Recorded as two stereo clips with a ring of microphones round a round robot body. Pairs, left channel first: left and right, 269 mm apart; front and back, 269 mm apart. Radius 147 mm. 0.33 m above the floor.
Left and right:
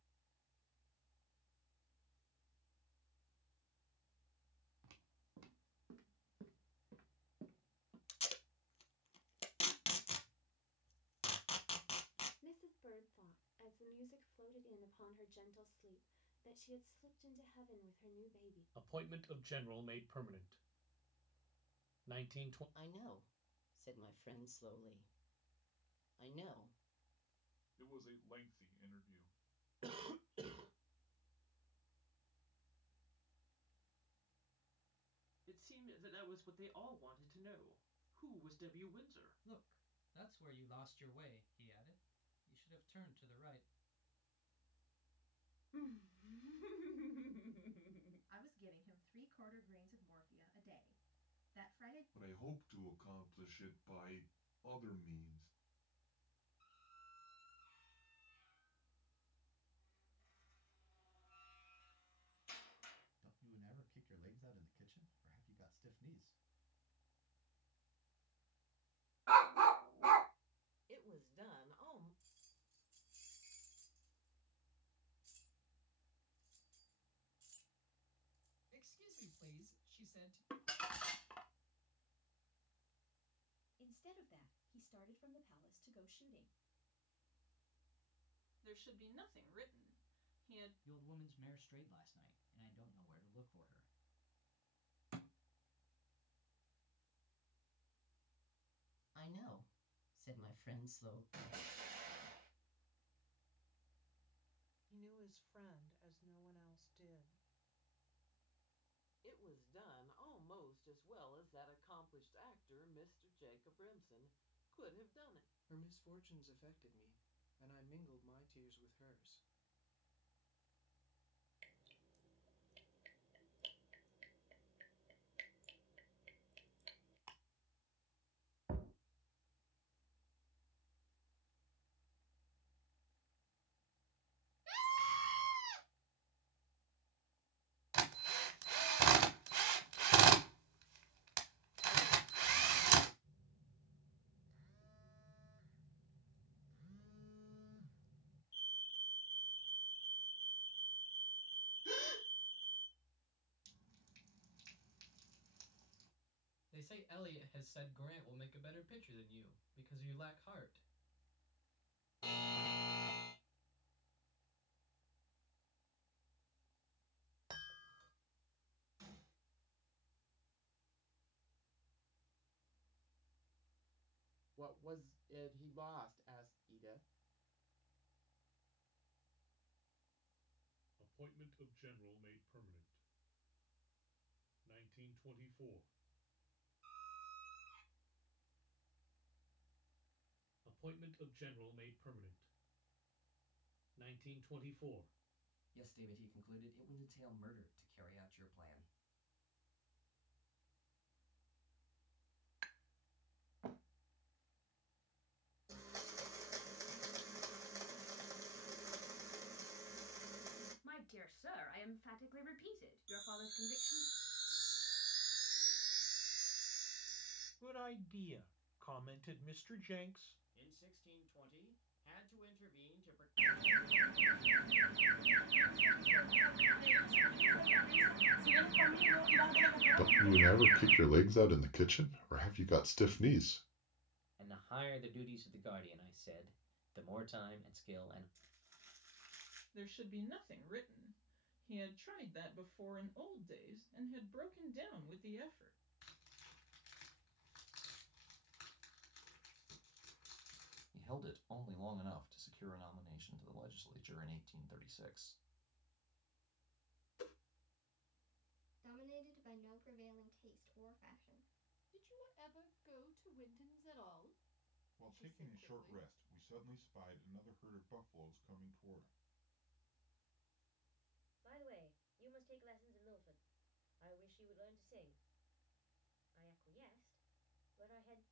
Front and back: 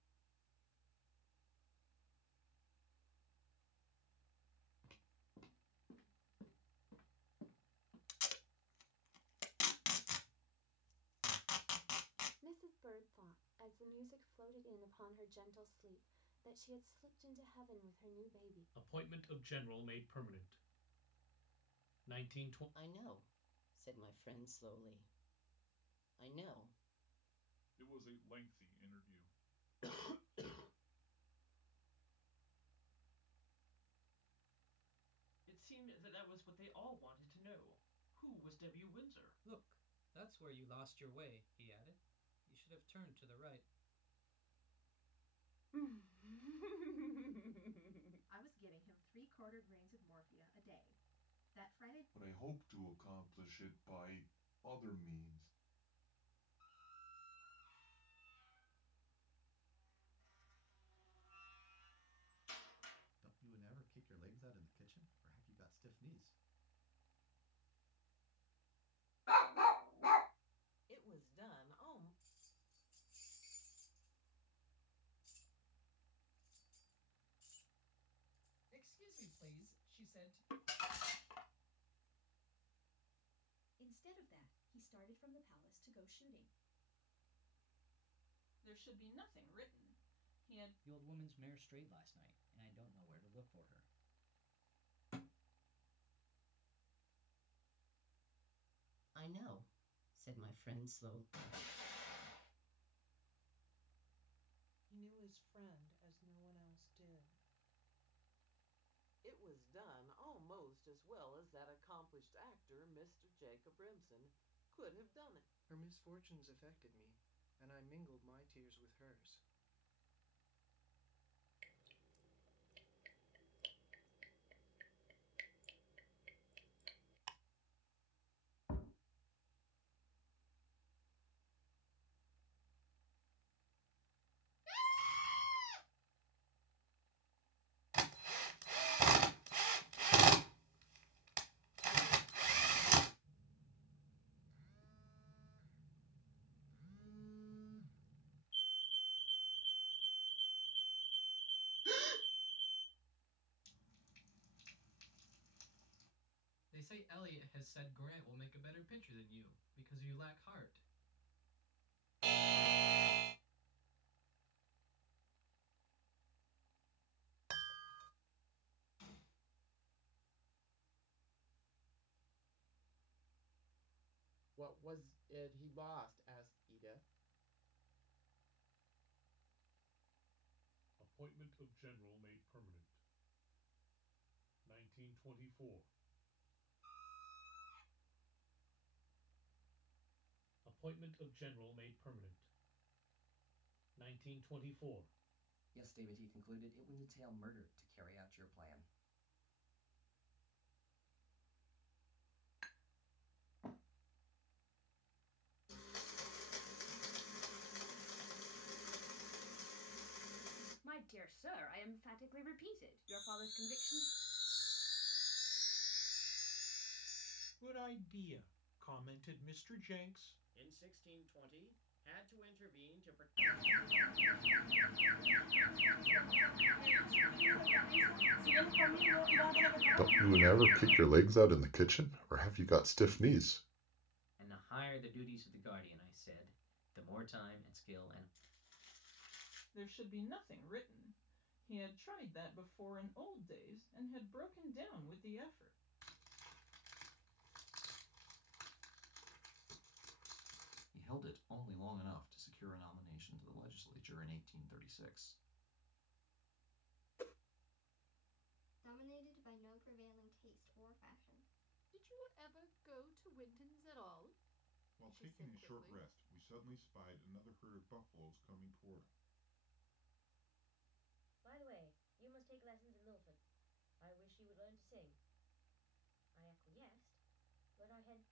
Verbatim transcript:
Missus Bird thought, as the music floated in upon her gentle sleep, that she had slipped into heaven with her new baby. Appointment of general made permanent. nineteen twenty. I know, said my friend slowly. I know. It was a lengthy interview. It seemed that that was what they all wanted to know. Who was W. Windsor? Look, that's where you lost your way, he added. You should have turned to the right. I was giving him three-quarter grains of morphia a day. That Friday... But I hope to accomplish it by other means. Don't you never kick your legs out in the kitchen? Or have you got stiff knees? It was done. Oh. Excuse me, please, she said. Instead of that, he started from the palace to go shooting. There should be nothing written. He had... The old woman's mare strayed last night, and I don't know where to look for her. I know, said my friend slowly. He knew his friend as no one else did. It was done almost as well as that accomplished actor, Mister Jacob Remsen, could have done it. Her misfortunes affected me, and I mingled my tears with hers. They say Elliot has said Grant will make a better pitcher than you, because you lack heart. What was it he lost? Asked Edith. Appointment of general made permanent. nineteen twenty-four. Appointment of general made permanent. nineteen twenty-four. Yes, David, he concluded, it would entail murder to carry out your plan. My dear sir, I emphatically repeated your father's conviction. Good idea, commented Mister Jenks. In sixteen twenty, had to intervene to protect... Don't you never kick your legs out in the kitchen? Or have you got stiff knees? And the higher the duties of the guardian, I said, the more time and skill and... There should be nothing written. He had tried that before in old days and had broken down with the effort. He held it only long enough to secure a nomination to the legislature in eighteen thirty-six. Dominated by no prevailing taste or fashion. Did you ever go to Winton's at all? While taking a short rest, we suddenly spied another herd of buffaloes coming toward us. By the way, you must take lessons in Milford. I wish you would learn to sing. I acquiesced, but I had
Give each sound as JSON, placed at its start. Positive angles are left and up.
{"t": 4.8, "sound": "footsteps", "azimuth_deg": -95, "distance_m": 1.3}
{"t": 8.1, "sound": "tape being pulled", "azimuth_deg": 20, "distance_m": 0.9}
{"t": 12.4, "sound": "a woman speaking", "azimuth_deg": 120, "distance_m": 1.1}
{"t": 18.8, "sound": "a man speaking", "azimuth_deg": -20, "distance_m": 1.4}
{"t": 22.8, "sound": "a woman speaking", "azimuth_deg": 45, "distance_m": 1.0}
{"t": 27.8, "sound": "a man speaking", "azimuth_deg": 25, "distance_m": 1.6}
{"t": 29.8, "sound": "a cough", "azimuth_deg": -50, "distance_m": 0.9}
{"t": 35.5, "sound": "a woman speaking", "azimuth_deg": -15, "distance_m": 2.5}
{"t": 39.5, "sound": "a man speaking", "azimuth_deg": 130, "distance_m": 1.4}
{"t": 45.7, "sound": "laughter", "azimuth_deg": 80, "distance_m": 1.3}
{"t": 48.3, "sound": "a woman speaking", "azimuth_deg": -35, "distance_m": 3.5}
{"t": 52.1, "sound": "a man speaking", "azimuth_deg": 70, "distance_m": 2.0}
{"t": 56.6, "sound": "a squeak", "azimuth_deg": 35, "distance_m": 2.5}
{"t": 63.2, "sound": "a man speaking", "azimuth_deg": -135, "distance_m": 1.2}
{"t": 69.3, "sound": "a dog barking", "azimuth_deg": -55, "distance_m": 1.4}
{"t": 70.9, "sound": "a woman speaking", "azimuth_deg": -50, "distance_m": 1.4}
{"t": 72.2, "sound": "keys jangling", "azimuth_deg": -40, "distance_m": 3.5}
{"t": 78.7, "sound": "a woman speaking", "azimuth_deg": -85, "distance_m": 3.0}
{"t": 80.5, "sound": "crumpling", "azimuth_deg": 5, "distance_m": 1.2}
{"t": 83.8, "sound": "a woman speaking", "azimuth_deg": 40, "distance_m": 2.0}
{"t": 88.6, "sound": "a woman speaking", "azimuth_deg": -75, "distance_m": 2.0}
{"t": 90.8, "sound": "a man speaking", "azimuth_deg": 120, "distance_m": 1.6}
{"t": 95.1, "sound": "a thud", "azimuth_deg": -80, "distance_m": 2.5}
{"t": 99.2, "sound": "a woman speaking", "azimuth_deg": 120, "distance_m": 1.6}
{"t": 101.3, "sound": "an explosion", "azimuth_deg": -40, "distance_m": 1.8}
{"t": 104.9, "sound": "a woman speaking", "azimuth_deg": -175, "distance_m": 1.2}
{"t": 109.2, "sound": "a woman speaking", "azimuth_deg": 125, "distance_m": 1.0}
{"t": 115.7, "sound": "a man speaking", "azimuth_deg": 105, "distance_m": 1.2}
{"t": 121.6, "sound": "dripping", "azimuth_deg": -140, "distance_m": 0.6}
{"t": 127.3, "sound": "ticking", "azimuth_deg": -170, "distance_m": 0.5}
{"t": 128.7, "sound": "a thud", "azimuth_deg": -35, "distance_m": 1.0}
{"t": 134.7, "sound": "a scream", "azimuth_deg": -60, "distance_m": 2.5}
{"t": 137.9, "sound": "a drill", "azimuth_deg": -115, "distance_m": 1.0}
{"t": 143.2, "sound": "a phone buzzing", "azimuth_deg": -135, "distance_m": 0.9}
{"t": 148.5, "sound": "a fire alarm", "azimuth_deg": 50, "distance_m": 3.5}
{"t": 151.8, "sound": "a gasp", "azimuth_deg": 145, "distance_m": 0.6}
{"t": 153.7, "sound": "dripping", "azimuth_deg": -60, "distance_m": 3.0}
{"t": 156.7, "sound": "a man speaking", "azimuth_deg": 25, "distance_m": 3.0}
{"t": 162.2, "sound": "a buzzer", "azimuth_deg": 170, "distance_m": 0.5}
{"t": 167.5, "sound": "a chime", "azimuth_deg": -160, "distance_m": 0.6}
{"t": 169.0, "sound": "a gunshot", "azimuth_deg": -15, "distance_m": 1.8}
{"t": 174.6, "sound": "a woman speaking", "azimuth_deg": -135, "distance_m": 0.9}
{"t": 181.0, "sound": "a man speaking", "azimuth_deg": -110, "distance_m": 1.2}
{"t": 186.8, "sound": "a squeak", "azimuth_deg": -60, "distance_m": 3.0}
{"t": 190.7, "sound": "a man speaking", "azimuth_deg": -100, "distance_m": 1.3}
{"t": 195.8, "sound": "a man speaking", "azimuth_deg": 105, "distance_m": 2.5}
{"t": 202.6, "sound": "tapping", "azimuth_deg": -90, "distance_m": 0.6}
{"t": 205.7, "sound": "a blender", "azimuth_deg": -15, "distance_m": 1.5}
{"t": 210.8, "sound": "a woman speaking", "azimuth_deg": 55, "distance_m": 1.9}
{"t": 213.1, "sound": "a chime", "azimuth_deg": -50, "distance_m": 1.7}
{"t": 217.6, "sound": "a man speaking", "azimuth_deg": 10, "distance_m": 1.2}
{"t": 220.6, "sound": "a man speaking", "azimuth_deg": 140, "distance_m": 1.5}
{"t": 223.4, "sound": "an alarm", "azimuth_deg": -40, "distance_m": 2.5}
{"t": 230.0, "sound": "a man speaking", "azimuth_deg": 110, "distance_m": 1.0}
{"t": 234.4, "sound": "a man speaking", "azimuth_deg": -25, "distance_m": 1.5}
{"t": 238.3, "sound": "crumpling", "azimuth_deg": -10, "distance_m": 2.0}
{"t": 239.7, "sound": "a woman speaking", "azimuth_deg": -75, "distance_m": 1.3}
{"t": 246.0, "sound": "tearing paper", "azimuth_deg": 75, "distance_m": 2.5}
{"t": 250.9, "sound": "a man speaking", "azimuth_deg": -20, "distance_m": 1.8}
{"t": 257.2, "sound": "a whoosh", "azimuth_deg": 80, "distance_m": 0.7}
{"t": 258.8, "sound": "a woman speaking", "azimuth_deg": -35, "distance_m": 3.0}
{"t": 261.9, "sound": "a woman speaking", "azimuth_deg": 85, "distance_m": 1.3}
{"t": 265.0, "sound": "a man speaking", "azimuth_deg": -135, "distance_m": 1.2}
{"t": 271.4, "sound": "a woman speaking", "azimuth_deg": -110, "distance_m": 1.5}